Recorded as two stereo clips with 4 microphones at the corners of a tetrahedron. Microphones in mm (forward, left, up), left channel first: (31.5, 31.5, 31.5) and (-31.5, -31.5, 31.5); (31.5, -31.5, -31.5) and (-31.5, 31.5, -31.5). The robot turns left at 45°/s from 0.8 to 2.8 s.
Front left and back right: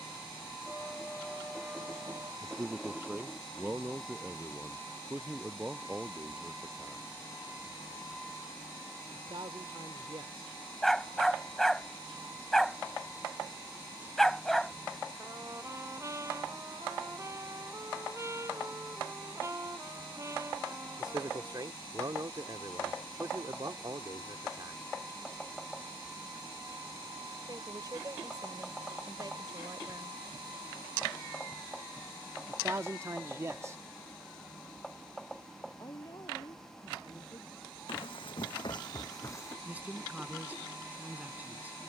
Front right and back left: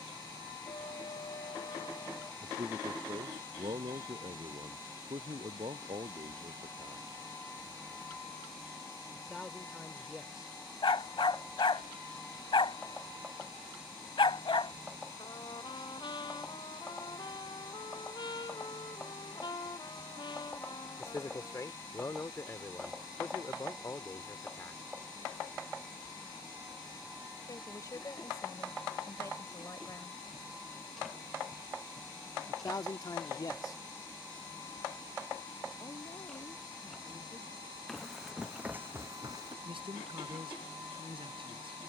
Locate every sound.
0.7 s a flute: 25° right; by 2.3 s 90° right
2.4 s a man speaking: 175° left; by 7.1 s 155° left
9.1 s a man speaking: 140° right
10.8 s a dog barking: 40° right
15.2 s a trumpet: 75° right
21.0 s a man speaking: 100° right
27.5 s a woman speaking: 95° right
32.5 s a man speaking: 80° right
35.8 s a woman speaking: straight ahead
37.9 s running footsteps: 40° left; by 39.5 s 105° left
39.6 s a man speaking: 150° left